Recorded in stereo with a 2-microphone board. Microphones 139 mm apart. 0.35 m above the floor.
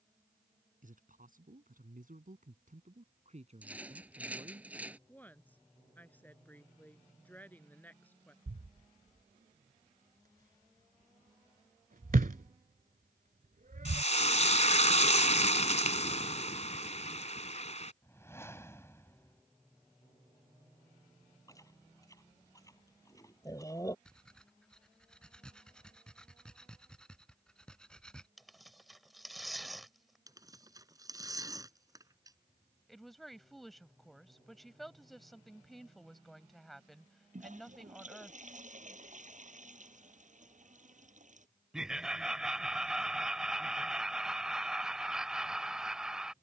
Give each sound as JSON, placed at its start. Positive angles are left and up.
{"t": 0.8, "sound": "a man speaking", "side_deg": -65}
{"t": 3.6, "sound": "a rattle", "side_deg": -10}
{"t": 5.1, "sound": "a woman speaking", "side_deg": 10}
{"t": 8.5, "sound": "a thud", "side_deg": -70}
{"t": 13.8, "sound": "frying", "side_deg": 50}
{"t": 18.0, "sound": "a whoosh", "side_deg": 20}
{"t": 21.5, "sound": "chewing", "side_deg": 25}
{"t": 24.1, "sound": "breathing", "side_deg": 5}
{"t": 28.4, "sound": "tearing paper", "side_deg": 0}
{"t": 30.3, "sound": "tearing paper", "side_deg": -25}
{"t": 32.9, "sound": "a woman speaking", "side_deg": 0}
{"t": 37.3, "sound": "a toilet flushing", "side_deg": -60}
{"t": 41.7, "sound": "laughter", "side_deg": -5}